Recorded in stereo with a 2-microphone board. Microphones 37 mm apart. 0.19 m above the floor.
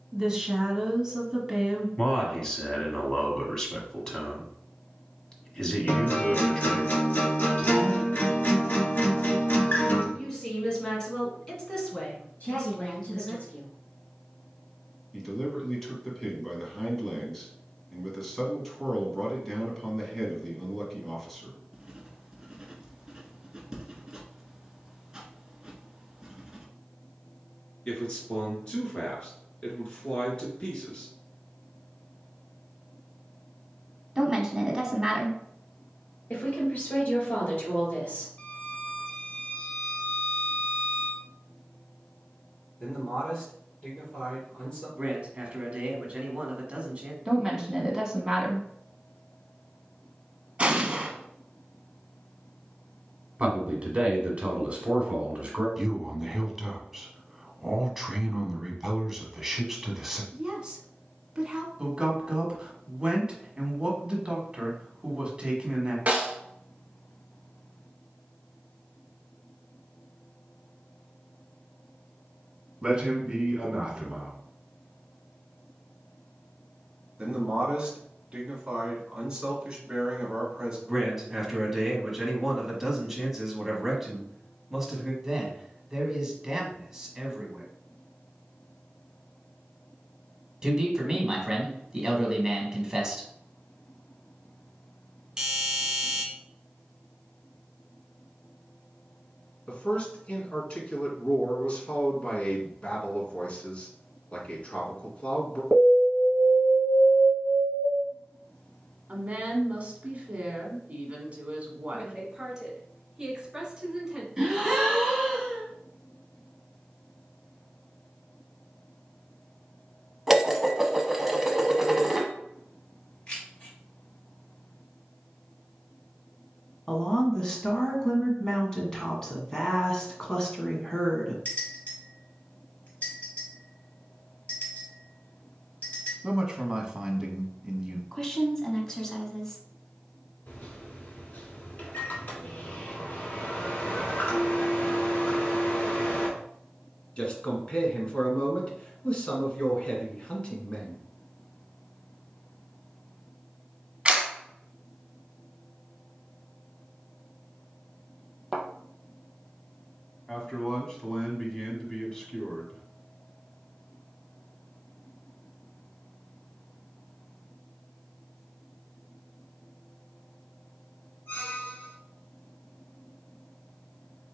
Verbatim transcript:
The shadows of the bamboo. Maud, he said in a low but respectful tone, is it you who have betrayed? You see, Miss Maxwell, it's this way. Jackie Lamb to the rescue. He deliberately took the pig by the hind legs and with a sudden twirl brought it down upon the head of the unlucky officer. If it spun too fast, it would fly to pieces. Don't mention it, it doesn't matter. If we can persuade your father to all this. Then the modest, dignified, unsub- Grit after a day in which any one of a dozen chan- Don't mention it, it doesn't matter. Probably today the total is fourfold as great. You on the hilltops. All train on the repellers of the ships to the south. Yes, but how? So Gub Gub went and woke the doctor who was taking a nap. Let him be anathema. Then the modest, dignified, unselfish bearing of our president. Grant, after a day in which any one of a dozen chances would have wrecked him, must have been. Then there is dampness everywhere. Too deep for me, my friend, the elderly man confessed. The first inarticulate roar was followed by a babble of voices, like a tropical cloud. A man must be fair, even to his wife. When they parted, he expressed his intent. Along the star-glimmered mountain tops, a vast clustering herd of... So much for my finding in you. Questions and exercises. Just compare him for a moment with some of your heavy hunting men. After lunch, the land began to be obscured.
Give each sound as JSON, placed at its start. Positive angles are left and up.
{"t": 0.1, "sound": "a woman speaking", "side_deg": -15, "distance_m": 1.4}
{"t": 2.0, "sound": "a man speaking", "side_deg": 20, "distance_m": 1.4}
{"t": 5.9, "sound": "a guitar", "side_deg": 55, "distance_m": 2.0}
{"t": 10.1, "sound": "a woman speaking", "side_deg": 20, "distance_m": 2.0}
{"t": 12.4, "sound": "a woman speaking", "side_deg": 45, "distance_m": 3.0}
{"t": 15.1, "sound": "a man speaking", "side_deg": 5, "distance_m": 1.6}
{"t": 21.7, "sound": "writing", "side_deg": -15, "distance_m": 1.6}
{"t": 27.9, "sound": "a man speaking", "side_deg": 25, "distance_m": 2.5}
{"t": 34.1, "sound": "a woman speaking", "side_deg": -15, "distance_m": 1.0}
{"t": 36.3, "sound": "a woman speaking", "side_deg": 40, "distance_m": 3.0}
{"t": 38.4, "sound": "a violin", "side_deg": 35, "distance_m": 0.9}
{"t": 42.8, "sound": "a man speaking", "side_deg": 25, "distance_m": 2.5}
{"t": 45.0, "sound": "a man speaking", "side_deg": -30, "distance_m": 1.3}
{"t": 47.2, "sound": "a woman speaking", "side_deg": -15, "distance_m": 1.5}
{"t": 50.6, "sound": "an explosion", "side_deg": -30, "distance_m": 0.9}
{"t": 53.4, "sound": "a man speaking", "side_deg": -30, "distance_m": 1.7}
{"t": 55.8, "sound": "a man speaking", "side_deg": -5, "distance_m": 1.0}
{"t": 60.3, "sound": "a woman speaking", "side_deg": -20, "distance_m": 1.5}
{"t": 61.8, "sound": "a man speaking", "side_deg": -25, "distance_m": 1.3}
{"t": 66.1, "sound": "a snare drum", "side_deg": -40, "distance_m": 1.5}
{"t": 72.8, "sound": "a man speaking", "side_deg": -20, "distance_m": 2.0}
{"t": 77.2, "sound": "a man speaking", "side_deg": -15, "distance_m": 1.9}
{"t": 80.9, "sound": "a man speaking", "side_deg": -5, "distance_m": 1.4}
{"t": 85.2, "sound": "a man speaking", "side_deg": -15, "distance_m": 1.3}
{"t": 90.6, "sound": "a man speaking", "side_deg": -15, "distance_m": 1.3}
{"t": 95.4, "sound": "a doorbell", "side_deg": -15, "distance_m": 1.6}
{"t": 99.7, "sound": "a man speaking", "side_deg": 35, "distance_m": 2.0}
{"t": 105.7, "sound": "an alarm", "side_deg": 0, "distance_m": 1.3}
{"t": 109.1, "sound": "a woman speaking", "side_deg": -35, "distance_m": 1.4}
{"t": 111.9, "sound": "a woman speaking", "side_deg": -15, "distance_m": 2.0}
{"t": 114.4, "sound": "a gasp", "side_deg": -10, "distance_m": 1.7}
{"t": 120.3, "sound": "dishes clattering", "side_deg": -5, "distance_m": 0.7}
{"t": 123.3, "sound": "keys jangling", "side_deg": 30, "distance_m": 2.5}
{"t": 126.9, "sound": "a woman speaking", "side_deg": 20, "distance_m": 1.7}
{"t": 131.4, "sound": "a bell", "side_deg": 45, "distance_m": 2.5}
{"t": 136.2, "sound": "a man speaking", "side_deg": -20, "distance_m": 1.1}
{"t": 138.1, "sound": "a woman speaking", "side_deg": 15, "distance_m": 1.1}
{"t": 140.5, "sound": "a microwave", "side_deg": 50, "distance_m": 2.0}
{"t": 147.2, "sound": "a man speaking", "side_deg": 30, "distance_m": 1.7}
{"t": 154.1, "sound": "a camera shutter", "side_deg": -25, "distance_m": 1.3}
{"t": 158.5, "sound": "a thud", "side_deg": 0, "distance_m": 1.4}
{"t": 160.3, "sound": "a man speaking", "side_deg": 20, "distance_m": 1.4}
{"t": 171.3, "sound": "a squeak", "side_deg": 70, "distance_m": 1.9}